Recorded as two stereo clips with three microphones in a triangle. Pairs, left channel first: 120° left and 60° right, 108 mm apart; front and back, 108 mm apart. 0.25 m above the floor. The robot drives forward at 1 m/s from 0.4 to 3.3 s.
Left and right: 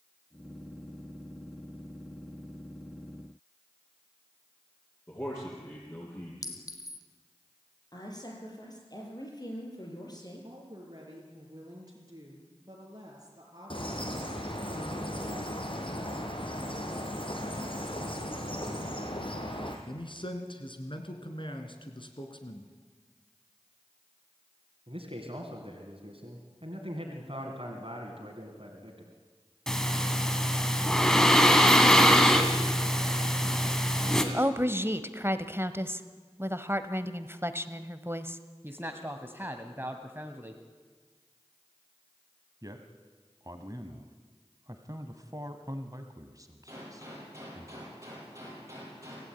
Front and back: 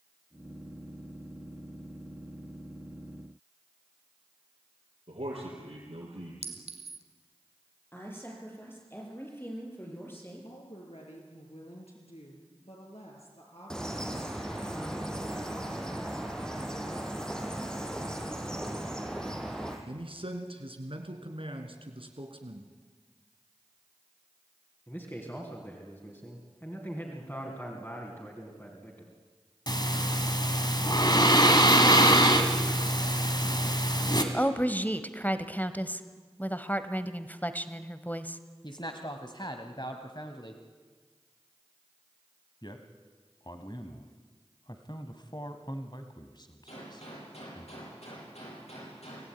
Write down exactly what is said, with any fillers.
The horses need no heed. I sacrifice every feeling for your sake. All were ready and willing to do, but alas, the oxen. Then he sent his mental commands to the spokesman. In this case, also the head is missing, and nothing had been found upon the body to identify the victim. Oh, Brigitte, cried the Countess, with a heart-rending inflection in her voice. He snatched off his hat and bowed profoundly. Yet, oddly enough, I found a far unlikelier substance.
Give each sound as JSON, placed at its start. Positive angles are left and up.
{"t": 5.1, "sound": "a man speaking", "azimuth_deg": -175, "distance_m": 7.5}
{"t": 6.4, "sound": "a clink", "azimuth_deg": 175, "distance_m": 2.5}
{"t": 7.9, "sound": "a woman speaking", "azimuth_deg": 70, "distance_m": 6.5}
{"t": 10.4, "sound": "a woman speaking", "azimuth_deg": -10, "distance_m": 4.5}
{"t": 13.7, "sound": "a bird", "azimuth_deg": 85, "distance_m": 3.0}
{"t": 19.9, "sound": "a man speaking", "azimuth_deg": 155, "distance_m": 3.0}
{"t": 24.9, "sound": "a man speaking", "azimuth_deg": -65, "distance_m": 3.0}
{"t": 29.7, "sound": "breathing", "azimuth_deg": 35, "distance_m": 2.0}
{"t": 34.3, "sound": "a woman speaking", "azimuth_deg": -45, "distance_m": 1.1}
{"t": 38.6, "sound": "a man speaking", "azimuth_deg": 0, "distance_m": 1.4}
{"t": 42.6, "sound": "a man speaking", "azimuth_deg": -20, "distance_m": 1.5}
{"t": 46.7, "sound": "a gunshot", "azimuth_deg": 0, "distance_m": 8.0}